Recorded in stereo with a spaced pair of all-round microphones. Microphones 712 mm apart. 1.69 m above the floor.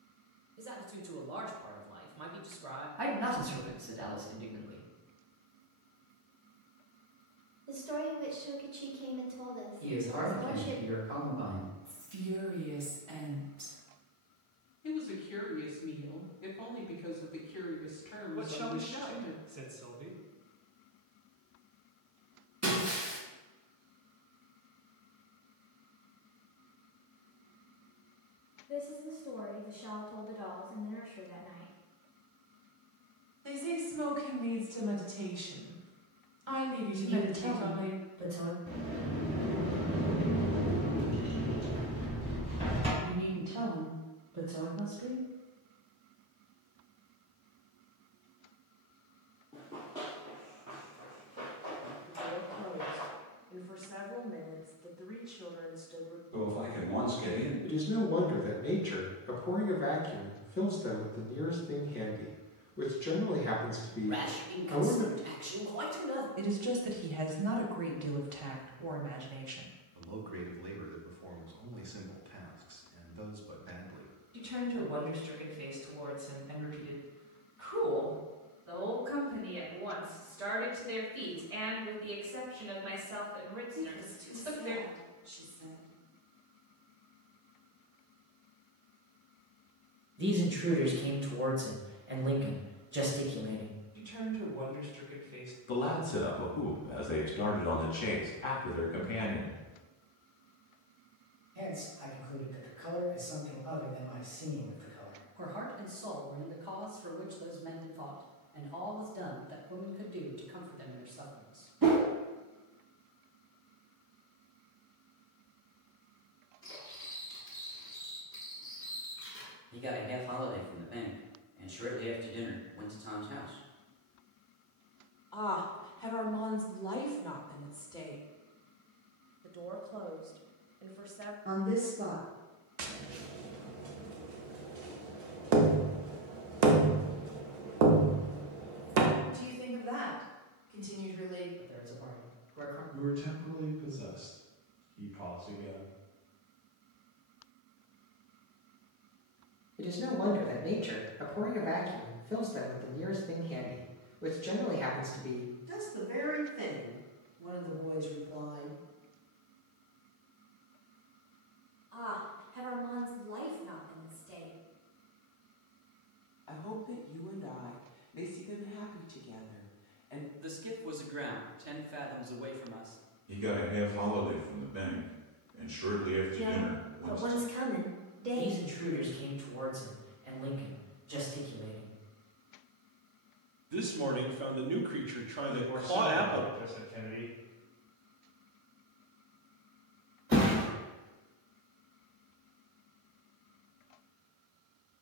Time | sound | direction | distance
0.6 | a man speaking | 65° right (ahead or behind) | 0.9 m
3.0 | a man speaking | 40° right (ahead or behind) | 0.7 m
7.7 | a woman speaking | 80° right | 1.1 m
9.8 | a man speaking | 75° right (ahead or behind) | 1.8 m
11.8 | a woman speaking | 45° right (ahead or behind) | 1.7 m
14.8 | a woman speaking | 40° left (ahead or behind) | 0.9 m
18.3 | a man speaking | 30° right (ahead or behind) | 0.6 m
22.6 | breaking glass | 25° right (ahead or behind) | 0.8 m
28.7 | a woman speaking | 15° left (ahead or behind) | 1.2 m
33.5 | a woman speaking | 45° right (ahead or behind) | 0.8 m
36.9 | a woman speaking | 75° right (ahead or behind) | 1.6 m
38.7 | a sliding door | 10° right (ahead or behind) | 1.3 m
43.0 | a woman speaking | 35° right (ahead or behind) | 0.9 m
49.5 | running footsteps | 10° left (ahead or behind) | 1.8 m
52.1 | a woman speaking | centre (ahead or behind) | 1.0 m
56.3 | a man speaking | 70° right (ahead or behind) | 2.0 m
57.6 | a man speaking | 15° left (ahead or behind) | 1.0 m
64.0 | a man speaking | 50° right (ahead or behind) | 1.0 m
66.4 | a woman speaking | 50° right (ahead or behind) | 0.7 m
70.0 | a man speaking | 40° right (ahead or behind) | 0.6 m
74.3 | a woman speaking | 55° right (ahead or behind) | 1.9 m
78.7 | a woman speaking | 85° right | 1.8 m
83.8 | a woman speaking | 35° right (ahead or behind) | 1.1 m
90.2 | a man speaking | 20° right (ahead or behind) | 0.8 m
94.0 | a woman speaking | 35° right (ahead or behind) | 1.2 m
95.7 | a man speaking | 50° left (ahead or behind) | 0.7 m
101.5 | a man speaking | 80° right | 2.0 m
105.4 | a man speaking | 35° right (ahead or behind) | 1.0 m
111.8 | a whoosh | 35° right (ahead or behind) | 0.6 m
116.6 | cutlery clinking | 20° left (ahead or behind) | 0.8 m
119.7 | a man speaking | 15° right (ahead or behind) | 1.2 m
125.3 | a woman speaking | 5° left (ahead or behind) | 0.6 m
129.4 | a woman speaking | 60° right (ahead or behind) | 0.6 m
131.4 | a woman speaking | 15° right (ahead or behind) | 0.8 m
132.8 | tapping | 75° right (ahead or behind) | 0.6 m
139.2 | a woman speaking | 65° right (ahead or behind) | 2.0 m
141.6 | a man speaking | 80° right | 1.6 m
142.9 | a man speaking | 70° right (ahead or behind) | 1.4 m
149.8 | a man speaking | 5° right (ahead or behind) | 0.9 m
155.7 | a woman speaking | 50° right (ahead or behind) | 1.8 m
161.9 | a woman speaking | 70° right (ahead or behind) | 1.7 m
166.5 | a woman speaking | 45° left (ahead or behind) | 0.6 m
170.4 | a man speaking | 40° right (ahead or behind) | 0.6 m
173.3 | a man speaking | 85° right | 1.9 m
176.4 | a woman speaking | 75° right (ahead or behind) | 1.1 m
178.3 | a man speaking | 65° right (ahead or behind) | 1.8 m
183.7 | a man speaking | 45° right (ahead or behind) | 0.6 m
185.4 | a man speaking | 65° right (ahead or behind) | 1.5 m
190.3 | a thud | 20° left (ahead or behind) | 1.0 m